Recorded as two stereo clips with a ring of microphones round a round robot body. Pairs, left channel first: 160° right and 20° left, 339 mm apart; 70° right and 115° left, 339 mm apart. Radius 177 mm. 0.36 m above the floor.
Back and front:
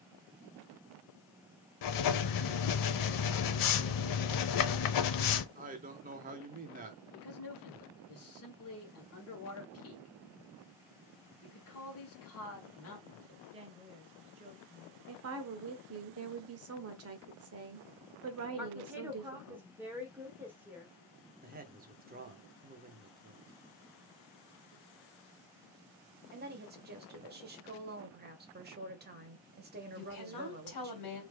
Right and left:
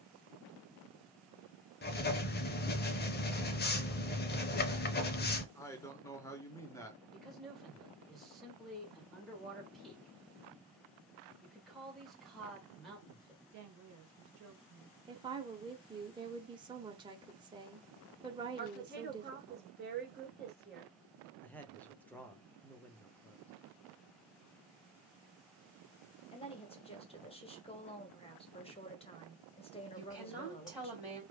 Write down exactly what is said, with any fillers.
I don't know how you mean that. Because Newton is simply an underwater peak. You could call these high mountains of dangling as children. If I were with you, there would be so much I could say. But writing Our is so difficult. Our potato crop is very good this year. The head was withdrawn, and the window closed. And then he had suggested that she should go alone, perhaps, for a shorter time, and stay in her brother's villa. You cannot tell a man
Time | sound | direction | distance
1.8 | writing | 130° right | 0.6 m
5.5 | a man speaking | 5° left | 0.8 m
7.1 | a man speaking | 155° right | 1.4 m
13.5 | a woman speaking | 90° left | 1.5 m
15.1 | a woman speaking | 40° left | 1.1 m
18.6 | a woman speaking | 100° left | 1.5 m
21.4 | a man speaking | 10° left | 0.9 m
26.3 | a woman speaking | 10° right | 1.1 m
29.9 | a woman speaking | 145° right | 2 m